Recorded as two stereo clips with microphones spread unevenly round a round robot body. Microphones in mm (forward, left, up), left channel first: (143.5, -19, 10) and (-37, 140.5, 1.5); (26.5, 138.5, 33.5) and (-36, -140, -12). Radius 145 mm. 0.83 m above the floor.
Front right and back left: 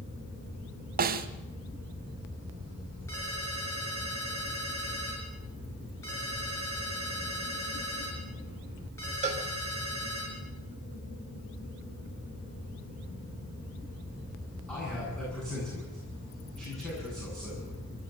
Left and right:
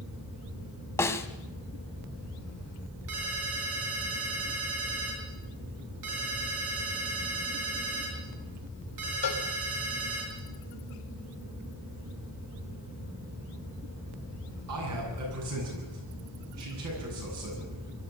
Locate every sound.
1.0 s a snare drum: 135° left, 0.8 m
3.1 s a ringtone: 120° right, 6 m
9.2 s a cowbell: 80° left, 2.5 m
14.7 s a man speaking: 130° right, 8.5 m